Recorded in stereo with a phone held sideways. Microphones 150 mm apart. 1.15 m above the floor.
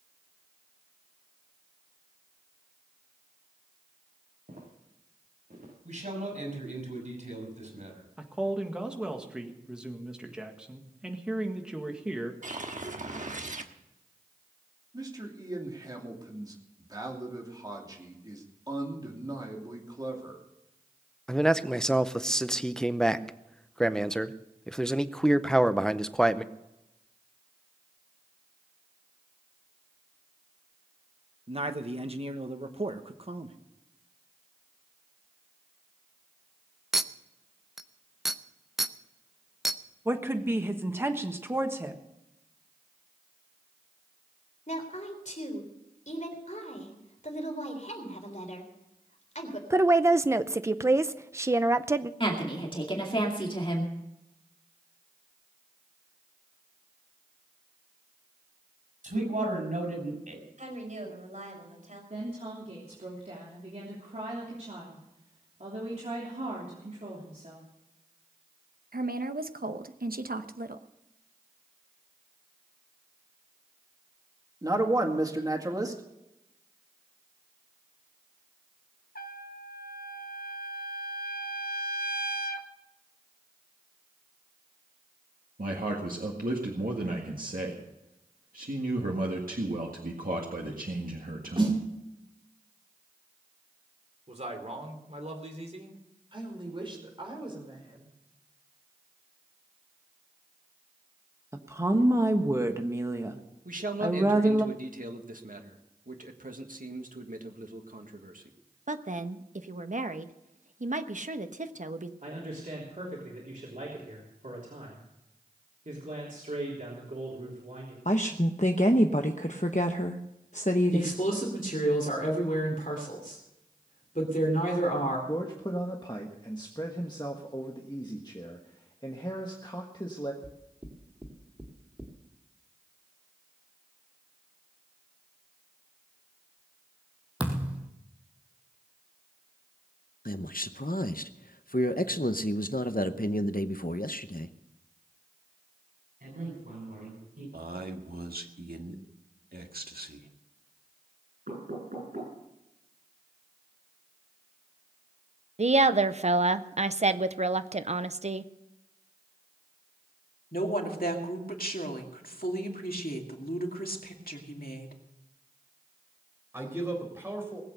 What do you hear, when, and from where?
4.5 s footsteps: 70° right (ahead or behind), 7.5 m
5.8 s a man speaking: 55° right (ahead or behind), 5.5 m
8.2 s a man speaking: 5° right (ahead or behind), 1.8 m
12.4 s a whoosh: 55° right (ahead or behind), 1.2 m
14.9 s a man speaking: 25° right (ahead or behind), 3 m
21.3 s a man speaking: 5° left (ahead or behind), 0.7 m
31.5 s a man speaking: 40° right (ahead or behind), 1.2 m
36.9 s a clink: centre (ahead or behind), 0.6 m
40.0 s a woman speaking: 15° right (ahead or behind), 1.4 m
44.7 s a woman speaking: 50° left (ahead or behind), 3.5 m
49.7 s a woman speaking: 20° right (ahead or behind), 0.5 m
52.2 s a woman speaking: 35° left (ahead or behind), 2 m
59.0 s a man speaking: 60° right (ahead or behind), 6.5 m
60.6 s a woman speaking: 60° right (ahead or behind), 5.5 m
62.1 s a woman speaking: 50° right (ahead or behind), 3 m
68.9 s a woman speaking: 80° right, 0.8 m
74.6 s a man speaking: 25° right (ahead or behind), 2 m
79.2 s a trumpet: 85° left, 1.2 m
85.6 s a man speaking: 70° right (ahead or behind), 1.8 m
91.6 s a snare drum: 35° right (ahead or behind), 3.5 m
94.3 s a man speaking: 50° right (ahead or behind), 3 m
96.3 s a woman speaking: 35° right (ahead or behind), 5 m
101.5 s a woman speaking: 20° right (ahead or behind), 1.1 m
103.7 s a man speaking: 65° right (ahead or behind), 1.8 m
108.9 s a woman speaking: 55° right (ahead or behind), 1.0 m
112.2 s a man speaking: 60° right (ahead or behind), 3.5 m
118.0 s a woman speaking: 55° left (ahead or behind), 0.8 m
120.9 s a man speaking: 60° left (ahead or behind), 3 m
125.3 s a man speaking: 30° left (ahead or behind), 1.4 m
130.4 s knocking: 10° right (ahead or behind), 2 m
137.4 s a thud: 10° right (ahead or behind), 2.5 m
140.2 s a man speaking: 75° left (ahead or behind), 0.7 m
146.2 s a man speaking: 70° right (ahead or behind), 9.5 m
147.5 s a man speaking: 90° right, 1.8 m
151.5 s knocking: 65° right (ahead or behind), 9.5 m
155.6 s a woman speaking: 50° right (ahead or behind), 0.7 m
160.5 s a woman speaking: 80° left, 2.5 m
166.5 s a man speaking: 15° right (ahead or behind), 4 m